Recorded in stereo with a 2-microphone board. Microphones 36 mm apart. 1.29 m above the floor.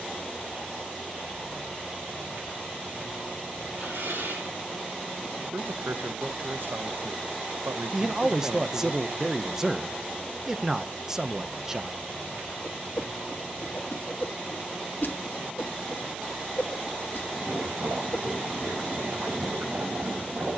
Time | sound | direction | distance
3.7 | dishes clattering | 65° right (ahead or behind) | 5.5 m
5.5 | a man speaking | 85° right | 0.9 m
7.9 | a man speaking | 10° right (ahead or behind) | 0.8 m
12.6 | a whoosh | 75° left (ahead or behind) | 1.6 m
17.3 | boiling | 70° right (ahead or behind) | 4 m